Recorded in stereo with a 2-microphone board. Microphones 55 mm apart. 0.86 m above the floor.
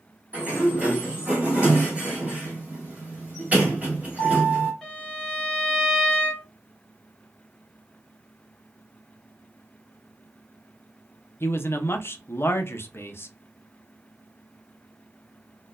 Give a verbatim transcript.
He was in a much larger space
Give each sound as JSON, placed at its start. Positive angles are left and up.
{"t": 0.3, "sound": "a sliding door", "side_deg": -25, "distance_m": 1.6}
{"t": 4.8, "sound": "a violin", "side_deg": 5, "distance_m": 2.0}
{"t": 11.4, "sound": "a man speaking", "side_deg": 45, "distance_m": 0.5}